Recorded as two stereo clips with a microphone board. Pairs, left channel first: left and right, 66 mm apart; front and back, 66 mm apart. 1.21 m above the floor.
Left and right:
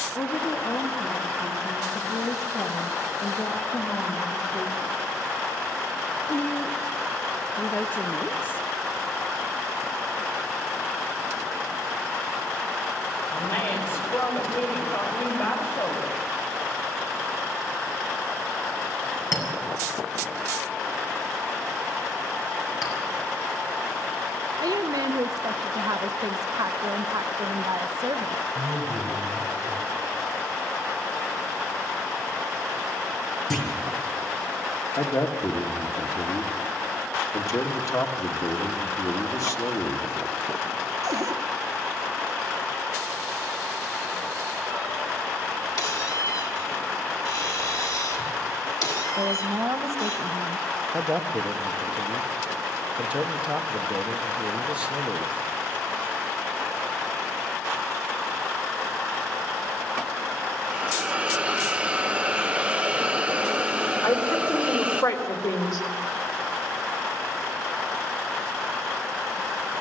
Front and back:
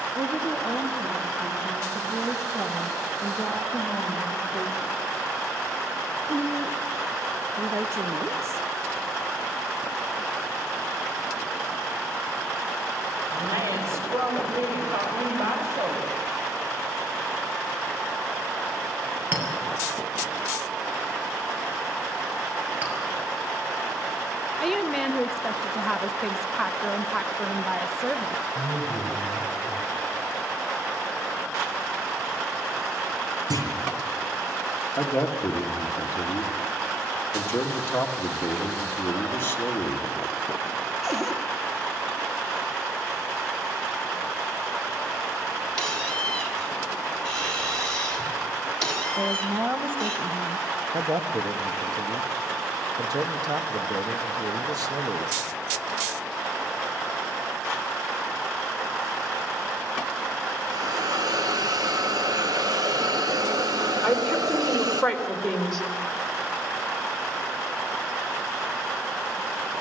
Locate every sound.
0.1 s a woman speaking: 125° left, 2.5 m; by 5.0 s 70° left, 3 m
6.3 s a woman speaking: 140° left, 0.9 m
13.3 s a woman speaking: 140° left, 5.5 m
19.3 s a clink: 115° left, 6 m
24.6 s a woman speaking: 85° right, 0.7 m
28.6 s a man speaking: 60° left, 6 m
33.5 s a clunk: straight behind, 7 m
35.0 s a man speaking: 55° left, 1.7 m
41.0 s a cupboard door: 85° right, 1.2 m
45.8 s a squeak: 80° left, 5.5 m
49.2 s a woman speaking: 125° right, 1.0 m
50.9 s a man speaking: 165° right, 1.3 m
60.7 s a hiss: 160° right, 0.7 m
64.0 s a woman speaking: 85° left, 3.5 m